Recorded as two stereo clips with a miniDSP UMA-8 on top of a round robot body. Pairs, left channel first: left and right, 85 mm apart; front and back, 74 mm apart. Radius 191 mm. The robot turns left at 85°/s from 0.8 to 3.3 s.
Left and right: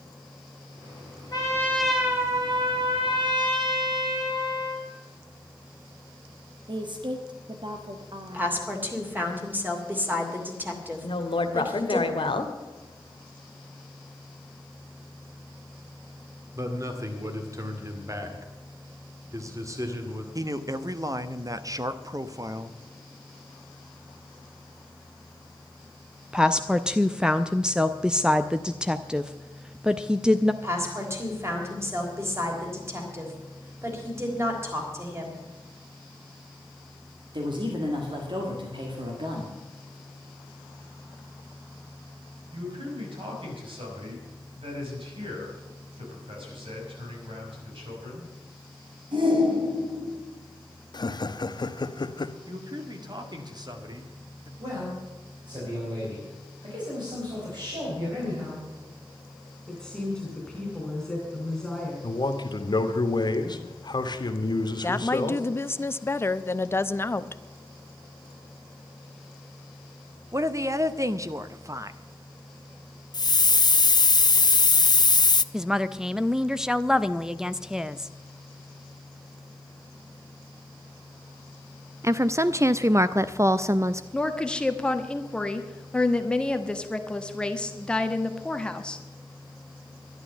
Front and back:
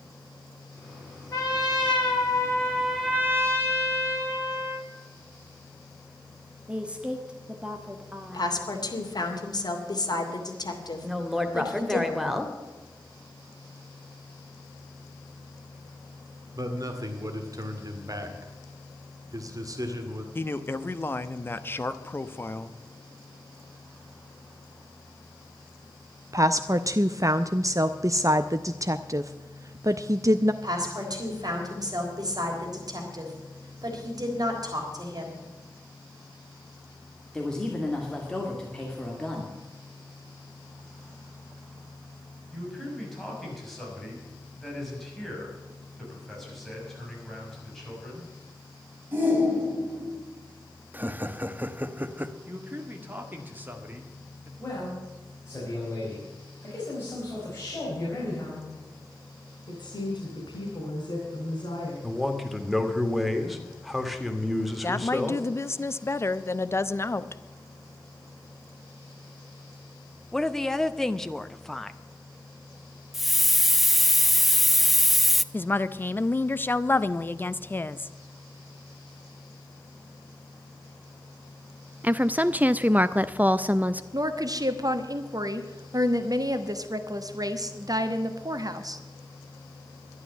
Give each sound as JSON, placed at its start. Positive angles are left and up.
{"t": 1.3, "sound": "a trumpet", "azimuth_deg": 45, "distance_m": 3.0}
{"t": 6.7, "sound": "a woman speaking", "azimuth_deg": -105, "distance_m": 1.4}
{"t": 8.3, "sound": "a woman speaking", "azimuth_deg": -20, "distance_m": 3.0}
{"t": 11.0, "sound": "a woman speaking", "azimuth_deg": 95, "distance_m": 1.9}
{"t": 16.6, "sound": "a man speaking", "azimuth_deg": -140, "distance_m": 1.8}
{"t": 20.4, "sound": "a man speaking", "azimuth_deg": -55, "distance_m": 1.1}
{"t": 26.3, "sound": "a woman speaking", "azimuth_deg": -170, "distance_m": 0.8}
{"t": 30.6, "sound": "a woman speaking", "azimuth_deg": -150, "distance_m": 3.5}
{"t": 37.3, "sound": "a man speaking", "azimuth_deg": -80, "distance_m": 2.5}
{"t": 42.5, "sound": "a man speaking", "azimuth_deg": -85, "distance_m": 6.0}
{"t": 49.1, "sound": "a shout", "azimuth_deg": -115, "distance_m": 4.5}
{"t": 50.9, "sound": "laughter", "azimuth_deg": 120, "distance_m": 1.0}
{"t": 52.5, "sound": "a man speaking", "azimuth_deg": -120, "distance_m": 2.5}
{"t": 54.6, "sound": "a man speaking", "azimuth_deg": -55, "distance_m": 4.5}
{"t": 59.7, "sound": "a woman speaking", "azimuth_deg": 5, "distance_m": 3.0}
{"t": 62.0, "sound": "a man speaking", "azimuth_deg": 90, "distance_m": 2.0}
{"t": 64.8, "sound": "a woman speaking", "azimuth_deg": 40, "distance_m": 0.8}
{"t": 70.3, "sound": "a woman speaking", "azimuth_deg": -80, "distance_m": 1.0}
{"t": 73.1, "sound": "a hiss", "azimuth_deg": 95, "distance_m": 0.6}
{"t": 75.5, "sound": "a woman speaking", "azimuth_deg": -15, "distance_m": 0.7}
{"t": 82.0, "sound": "a woman speaking", "azimuth_deg": -125, "distance_m": 0.6}
{"t": 84.1, "sound": "a woman speaking", "azimuth_deg": 165, "distance_m": 1.4}